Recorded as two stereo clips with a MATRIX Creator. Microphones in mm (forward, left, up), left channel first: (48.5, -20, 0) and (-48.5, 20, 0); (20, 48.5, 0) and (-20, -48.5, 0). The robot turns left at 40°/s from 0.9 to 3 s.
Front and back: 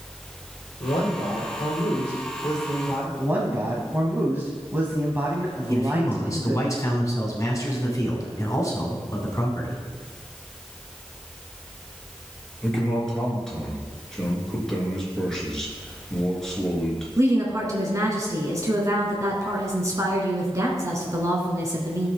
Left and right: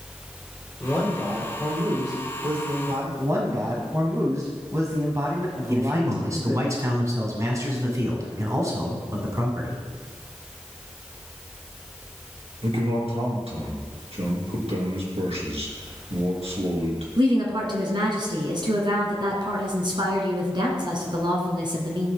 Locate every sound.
0.8 s a man speaking: 15° right, 4.5 m; by 3.1 s 95° right, 4.5 m
3.2 s a man speaking: 150° right, 1.2 m
5.7 s a man speaking: 65° right, 2 m
12.6 s a man speaking: 105° right, 3.5 m
17.2 s a woman speaking: 150° right, 2.5 m